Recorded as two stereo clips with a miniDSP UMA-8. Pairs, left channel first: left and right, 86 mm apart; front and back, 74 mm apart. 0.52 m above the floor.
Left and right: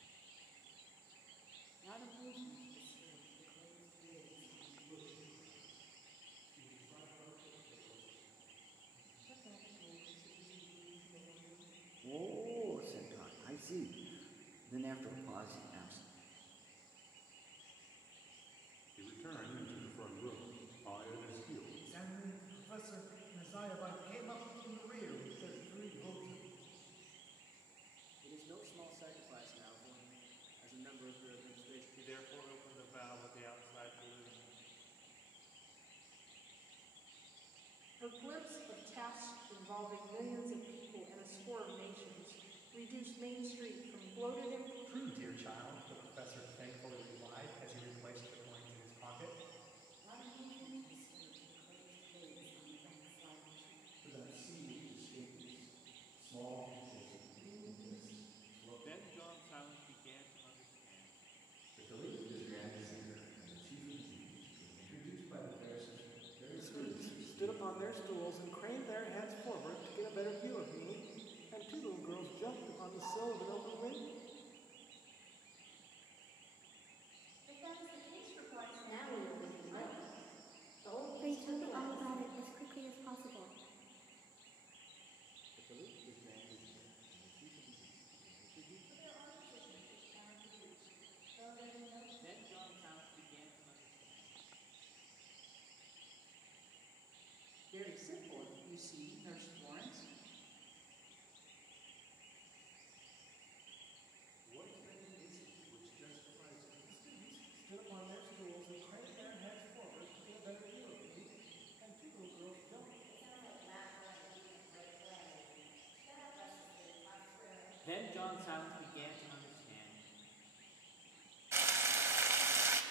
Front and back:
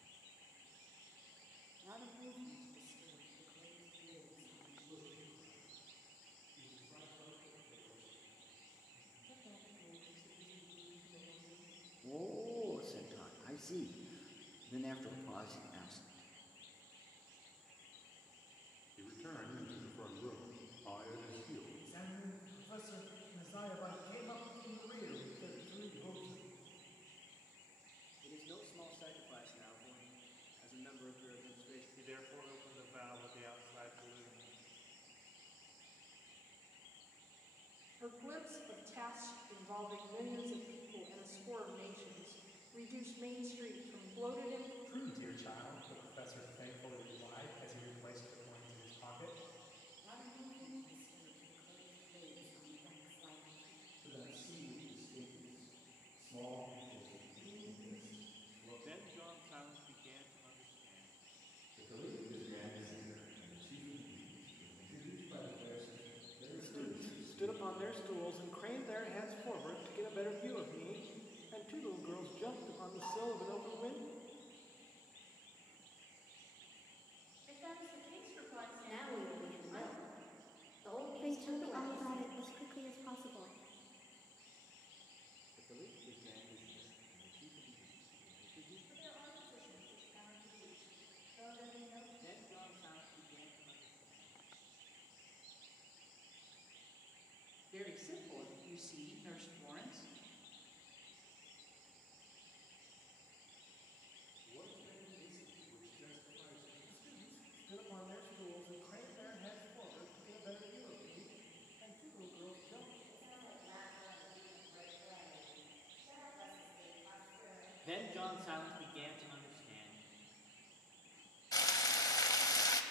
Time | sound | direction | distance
1.8 | a woman speaking | 165° left | 0.8 m
4.9 | a man speaking | 150° right | 4 m
9.2 | a woman speaking | 5° left | 2.5 m
12.0 | a man speaking | 75° right | 0.8 m
19.0 | a man speaking | 50° left | 1.5 m
21.9 | a man speaking | 15° left | 3 m
28.2 | a man speaking | 65° right | 1.0 m
32.0 | a man speaking | 130° left | 1.1 m
38.0 | a woman speaking | 145° right | 1.4 m
44.9 | a man speaking | 20° right | 2.5 m
50.0 | a woman speaking | 115° right | 3.5 m
54.0 | a man speaking | 150° right | 2.5 m
58.8 | a man speaking | 130° left | 0.6 m
61.8 | a man speaking | straight behind | 5.5 m
66.6 | a man speaking | 65° left | 1.1 m
73.0 | dishes clattering | 95° right | 5 m
77.5 | a woman speaking | 115° right | 3.5 m
78.9 | a woman speaking | 85° left | 2 m
81.2 | a woman speaking | 65° right | 0.7 m
85.6 | a man speaking | 115° right | 1.0 m
88.9 | a woman speaking | 100° right | 3.5 m
92.2 | a man speaking | 15° right | 0.9 m
97.7 | a woman speaking | 105° right | 1.4 m
104.5 | a man speaking | 5° right | 3.5 m
106.9 | a man speaking | 65° right | 2.5 m
113.1 | a woman speaking | 175° left | 4.5 m
117.8 | a man speaking | 105° left | 1.1 m
121.5 | frying | 30° right | 0.6 m